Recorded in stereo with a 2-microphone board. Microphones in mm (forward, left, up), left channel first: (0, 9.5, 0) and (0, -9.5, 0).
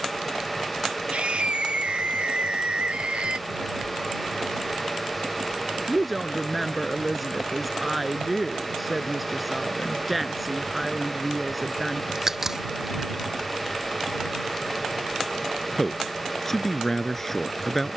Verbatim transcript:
You don't remember Elizabeth as I do, said Mister Sullivan, dancing Highland reels at Duncan. Coat should be rather short, about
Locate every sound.
1.1 s a scream: 70° right (ahead or behind); by 3.4 s 65° right (ahead or behind)
5.9 s a woman speaking: 5° right (ahead or behind)
12.2 s a crack: 20° right (ahead or behind)
15.8 s a man speaking: 15° left (ahead or behind)